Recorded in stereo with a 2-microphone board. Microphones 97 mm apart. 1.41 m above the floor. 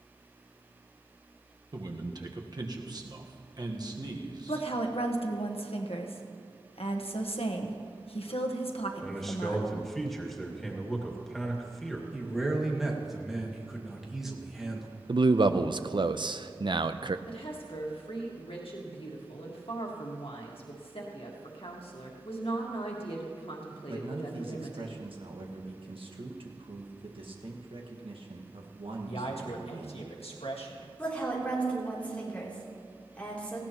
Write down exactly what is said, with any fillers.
The women take a pinch of snuff and sneeze. Look how it runs through one's fingers. And so saying, he filled his pocket with the skeleton features there came a look of panic fear. He rarely met with a man he could not easily handle. The blue bubble was close. Now it cur- And Hesper, free, rich, and beautiful, and far from wise, with Sepia for counselor, was not an idea to be contemplated. But none of these expressions, however, may construe to prove the distinct recognition of one. The eyes rapidity of expression. Look how it runs through one's fingers. And so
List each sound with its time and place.
1.7 s a man speaking: 45° right (ahead or behind), 1.3 m
4.5 s a woman speaking: 75° left (ahead or behind), 1.4 m
9.0 s a man speaking: centre (ahead or behind), 2 m
12.1 s a man speaking: 5° right (ahead or behind), 2 m
15.1 s a man speaking: 50° right (ahead or behind), 0.6 m
17.3 s a woman speaking: 70° left (ahead or behind), 1.8 m
23.9 s a man speaking: 65° right (ahead or behind), 1.7 m
29.1 s a man speaking: 85° left, 1.7 m
31.0 s a woman speaking: 15° left (ahead or behind), 3 m